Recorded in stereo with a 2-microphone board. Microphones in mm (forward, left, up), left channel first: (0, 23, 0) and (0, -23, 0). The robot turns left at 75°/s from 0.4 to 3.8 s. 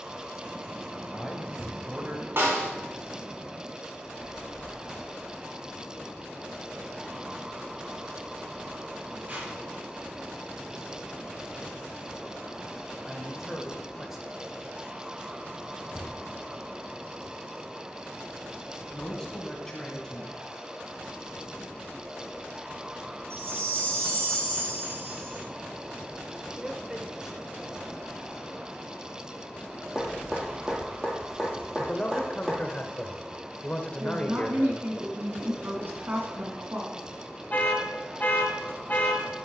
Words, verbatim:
All right, order. And turtle, next. Notes to lecture editing. You're finished. The love would come to her husband. He wanted to marry her.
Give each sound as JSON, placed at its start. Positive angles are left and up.
{"t": 1.1, "sound": "a man speaking", "azimuth_deg": 45, "distance_m": 1.9}
{"t": 2.4, "sound": "a snare drum", "side_deg": -50, "distance_m": 3.5}
{"t": 9.3, "sound": "tape being pulled", "side_deg": -40, "distance_m": 4.0}
{"t": 13.1, "sound": "a man speaking", "side_deg": -10, "distance_m": 1.6}
{"t": 18.9, "sound": "a man speaking", "side_deg": 15, "distance_m": 3.0}
{"t": 23.3, "sound": "a chime", "side_deg": -65, "distance_m": 3.0}
{"t": 26.6, "sound": "a woman speaking", "side_deg": -10, "distance_m": 1.2}
{"t": 29.9, "sound": "dripping", "side_deg": -10, "distance_m": 3.0}
{"t": 31.8, "sound": "a man speaking", "side_deg": 30, "distance_m": 1.1}
{"t": 34.0, "sound": "a woman speaking", "side_deg": -50, "distance_m": 3.0}
{"t": 37.5, "sound": "an alarm", "side_deg": 40, "distance_m": 1.8}